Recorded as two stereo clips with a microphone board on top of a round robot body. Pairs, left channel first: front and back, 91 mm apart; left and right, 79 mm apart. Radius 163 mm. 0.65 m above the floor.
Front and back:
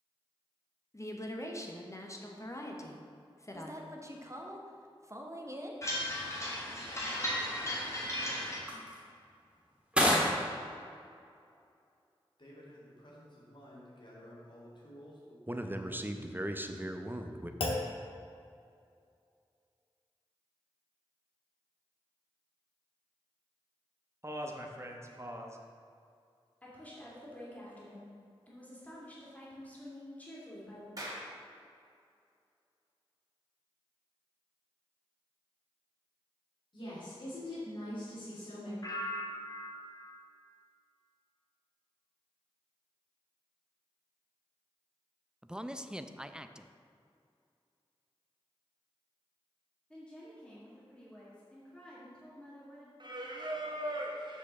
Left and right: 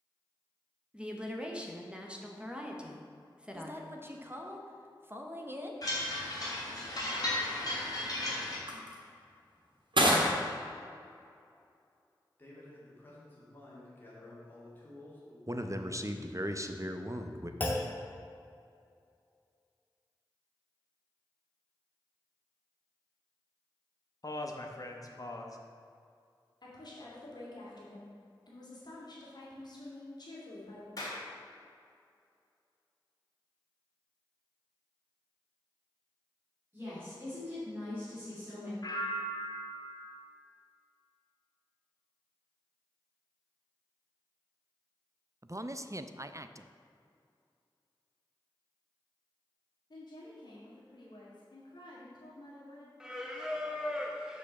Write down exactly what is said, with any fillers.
The obliteration of national variety, said I. Is that what you call falling in? David had the presence of mind to gather up all the tools. One of them received a very severe wound, which... Pause, my friends, pause. I pushed out of the brake after him, and was astonished to find him swinging cheerfully by the... Yes, isn't it nice to see so many... Upon this hint, I acted. Then Jenny came with the pretty words and cried and told Mother what had...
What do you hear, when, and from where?
0.9 s a woman speaking: 25° right, 1.3 m
3.5 s a woman speaking: 140° right, 1.2 m
5.8 s a chime: 55° left, 2.5 m
8.7 s crushing: 100° right, 1.4 m
12.4 s a man speaking: 25° left, 2.5 m
15.5 s a man speaking: 120° right, 0.8 m
17.6 s a clunk: 20° left, 0.7 m
24.2 s a man speaking: 125° left, 0.9 m
26.6 s a woman speaking: 75° left, 2.5 m
31.0 s a clap: 130° left, 2 m
36.7 s a woman speaking: 30° right, 3 m
38.8 s a bell: 50° left, 1.4 m
45.4 s a man speaking: 105° right, 0.5 m
49.9 s a woman speaking: 80° left, 1.7 m
53.0 s singing: 170° right, 1.2 m